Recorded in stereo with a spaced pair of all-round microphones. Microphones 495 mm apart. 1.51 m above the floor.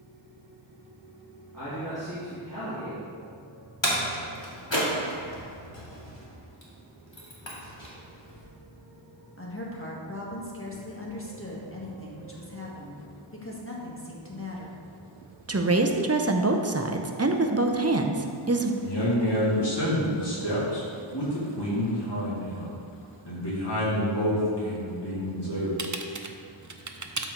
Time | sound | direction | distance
1.5 | a man speaking | 40° left (ahead or behind) | 2.0 m
3.8 | a door slam | 60° left (ahead or behind) | 1.7 m
9.4 | a woman speaking | 25° left (ahead or behind) | 1.5 m
15.5 | a woman speaking | 30° right (ahead or behind) | 0.6 m
18.8 | a man speaking | 55° left (ahead or behind) | 2.5 m
25.8 | typing on a keyboard | 40° right (ahead or behind) | 0.6 m